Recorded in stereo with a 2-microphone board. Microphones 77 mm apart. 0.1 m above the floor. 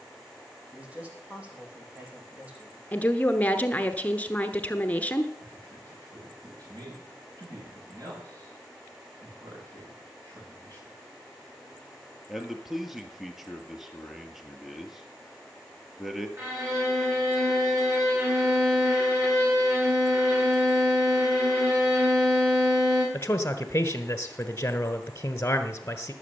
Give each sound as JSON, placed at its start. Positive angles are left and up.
{"t": 0.7, "sound": "a man speaking", "side_deg": -20, "distance_m": 4.5}
{"t": 2.9, "sound": "a woman speaking", "side_deg": 20, "distance_m": 1.1}
{"t": 5.4, "sound": "a man speaking", "side_deg": -55, "distance_m": 10.0}
{"t": 12.3, "sound": "a man speaking", "side_deg": -5, "distance_m": 1.7}
{"t": 16.4, "sound": "a violin", "side_deg": -35, "distance_m": 9.0}
{"t": 23.1, "sound": "a man speaking", "side_deg": 25, "distance_m": 1.2}